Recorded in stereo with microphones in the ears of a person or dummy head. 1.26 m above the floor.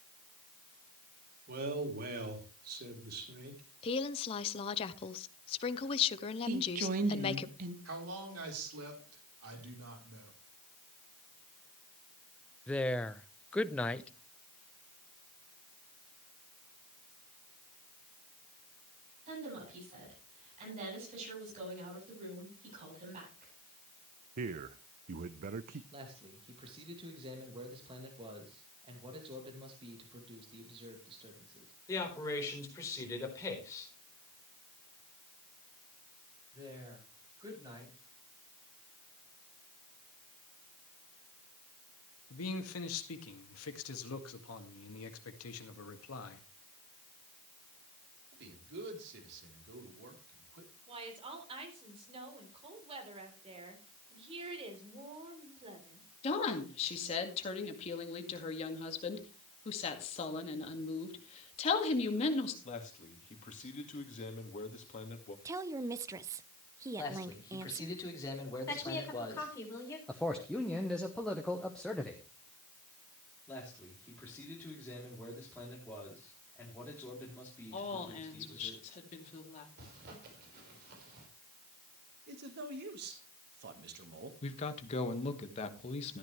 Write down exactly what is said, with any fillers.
Well, well, said the snake. Peel and slice large apples, sprinkle with sugar and lemon he juice, and make a... And how long I slept, I do not know. There. Good night. Send them up, he said, and then as Fisher was going out of the room, he called him back. Here, you had better keep... Lastly, he proceeded to examine where this planet was, and what its orbit must be to produce the observed disturbances. The operations proceeded apace. There. Good night. The being finished speaking, fixed his looks upon me in the expectation of a reply. Be a good citizen, go to work and quit. Why, it's all ice and snow and cold weather out there, and here it is, warm and pleasant. Don, she said, turning appealingly to her young husband, who sat sullen and unmoved, tell him you meant no... Lastly, he proceeded to examine where this planet was. Tell your mistress. He at Lastly, length he answered. proceeded to examine where Fetch this planet was. Fetch me a cup was. of coffee, will you? A forced union is a political absurdity. Lastly, he proceeded to examine where this planet was, and what its orbit must be. All Anne's wishes had been fulfilled. It's of no use, thought Mister Mole. We've got to go and look at that policeman.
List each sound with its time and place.
1.5 s a man speaking: 55° right (ahead or behind), 3 m
3.8 s a woman speaking: 30° left (ahead or behind), 0.8 m
6.5 s a woman speaking: 50° right (ahead or behind), 1.6 m
7.8 s a man speaking: 85° right, 4.5 m
12.7 s a woman speaking: 10° left (ahead or behind), 0.7 m
19.3 s a woman speaking: 40° right (ahead or behind), 9.5 m
24.4 s a man speaking: 45° right (ahead or behind), 0.5 m
25.9 s a man speaking: 30° right (ahead or behind), 2 m
31.9 s a man speaking: 20° left (ahead or behind), 4.5 m
36.5 s a woman speaking: 20° right (ahead or behind), 8 m
42.3 s a man speaking: 85° left, 1.9 m
48.3 s a man speaking: 65° right (ahead or behind), 3.5 m
50.9 s a woman speaking: 30° right (ahead or behind), 3.5 m
56.2 s a woman speaking: 35° left (ahead or behind), 2 m
62.6 s a man speaking: 40° left (ahead or behind), 2 m
65.5 s a woman speaking: 20° right (ahead or behind), 0.6 m
67.0 s a man speaking: 20° left (ahead or behind), 4 m
68.7 s a woman speaking: 20° left (ahead or behind), 5.5 m
70.1 s a man speaking: 5° left (ahead or behind), 1.0 m
73.5 s a man speaking: 10° left (ahead or behind), 3 m
77.7 s a woman speaking: 40° left (ahead or behind), 3 m
79.8 s a zipper: 55° right (ahead or behind), 5 m
82.3 s a man speaking: 55° right (ahead or behind), 1.5 m
84.4 s a man speaking: 35° left (ahead or behind), 1.6 m